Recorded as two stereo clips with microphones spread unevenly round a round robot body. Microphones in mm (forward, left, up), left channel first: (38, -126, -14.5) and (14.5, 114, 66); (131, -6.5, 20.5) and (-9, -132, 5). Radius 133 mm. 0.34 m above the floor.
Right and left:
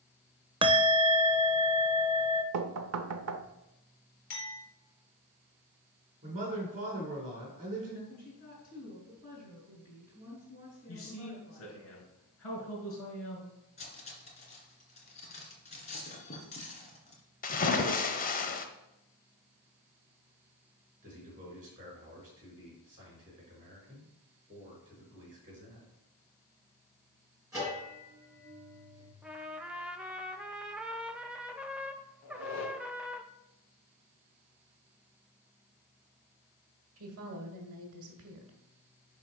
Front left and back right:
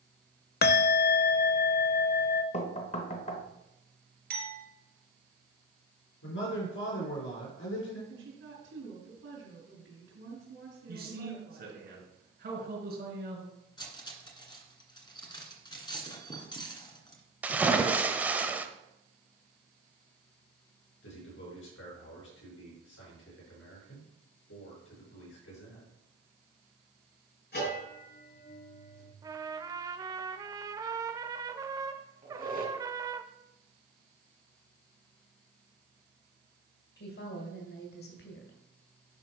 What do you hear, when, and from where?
0.6 s a bell: 15° left, 0.5 m
2.5 s knocking: 90° left, 0.7 m
4.3 s a clink: 105° right, 4 m
6.2 s a man speaking: 35° left, 4.5 m
8.1 s a woman speaking: 135° right, 4.5 m
10.9 s a man speaking: 105° right, 4.5 m
13.8 s cutlery clinking: 25° right, 2 m
17.4 s a splash: 60° right, 1.1 m
21.0 s a man speaking: 35° left, 5.5 m
27.5 s a bell: 15° left, 5 m
29.2 s a trumpet: 135° right, 0.6 m
32.2 s a squeak: 100° right, 2.5 m
37.0 s a woman speaking: 65° left, 2 m